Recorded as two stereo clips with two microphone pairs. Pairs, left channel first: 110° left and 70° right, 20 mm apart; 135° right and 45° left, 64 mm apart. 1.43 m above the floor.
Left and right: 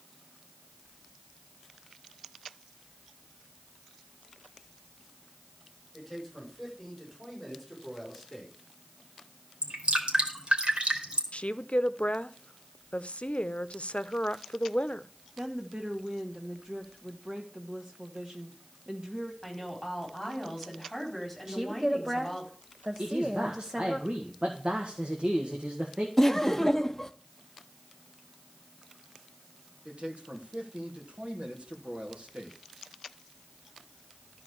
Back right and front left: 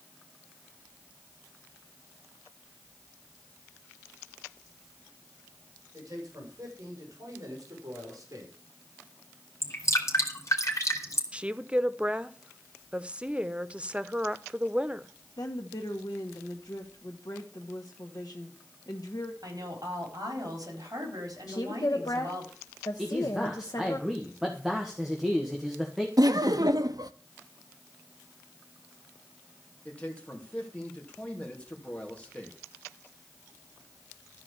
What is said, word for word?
It takes from fifteen to twenty minutes to broil a steak. She would get a breath of sea air to set her up for the winter. Then the bitter wind and the drift would break the blissful vision and dreary. I know all isles and harbors and she the windings of all. Of it is vast, I agree, but vast as it is, it is the fate. It takes from fifteen to twenty minutes to broil a steak.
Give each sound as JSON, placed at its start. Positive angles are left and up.
{"t": 5.9, "sound": "a man speaking", "azimuth_deg": 15, "distance_m": 6.0}
{"t": 9.6, "sound": "dripping", "azimuth_deg": -100, "distance_m": 3.0}
{"t": 11.3, "sound": "a woman speaking", "azimuth_deg": 115, "distance_m": 0.7}
{"t": 15.4, "sound": "a woman speaking", "azimuth_deg": -115, "distance_m": 1.5}
{"t": 19.4, "sound": "a woman speaking", "azimuth_deg": 20, "distance_m": 4.5}
{"t": 21.5, "sound": "a woman speaking", "azimuth_deg": -130, "distance_m": 1.0}
{"t": 23.0, "sound": "a man speaking", "azimuth_deg": -45, "distance_m": 1.8}
{"t": 26.2, "sound": "laughter", "azimuth_deg": 40, "distance_m": 0.7}
{"t": 29.9, "sound": "a man speaking", "azimuth_deg": -65, "distance_m": 3.0}